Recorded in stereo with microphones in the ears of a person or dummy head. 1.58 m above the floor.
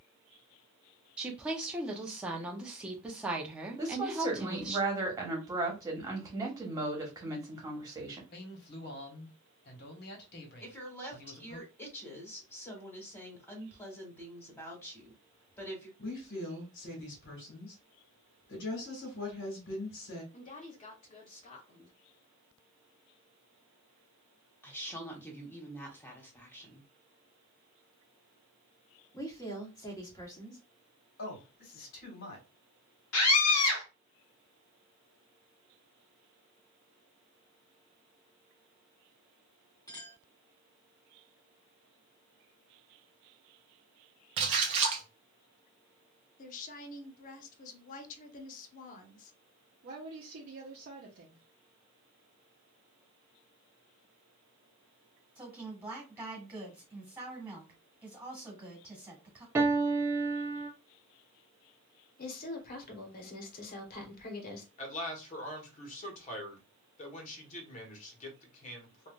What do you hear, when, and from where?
1.2 s a woman speaking: 5° right (ahead or behind), 0.7 m
3.8 s a woman speaking: 15° right (ahead or behind), 1.2 m
8.3 s a man speaking: 55° left (ahead or behind), 1.3 m
10.6 s a woman speaking: 15° left (ahead or behind), 1.7 m
16.0 s a woman speaking: 60° left (ahead or behind), 1.8 m
20.3 s a woman speaking: 40° left (ahead or behind), 1.1 m
24.6 s a woman speaking: 10° left (ahead or behind), 1.2 m
29.1 s a woman speaking: 20° left (ahead or behind), 1.2 m
31.2 s a man speaking: 60° left (ahead or behind), 1.8 m
33.1 s a scream: 75° left (ahead or behind), 1.1 m
39.9 s a clink: 15° left (ahead or behind), 1.4 m
44.4 s a splash: 35° right (ahead or behind), 0.8 m
46.4 s a woman speaking: 45° left (ahead or behind), 0.7 m
49.8 s a woman speaking: 50° right (ahead or behind), 0.8 m
55.4 s a woman speaking: 10° right (ahead or behind), 1.6 m
59.5 s a piano: 15° right (ahead or behind), 0.8 m
62.2 s a woman speaking: 50° left (ahead or behind), 1.2 m
64.8 s a man speaking: 40° left (ahead or behind), 1.2 m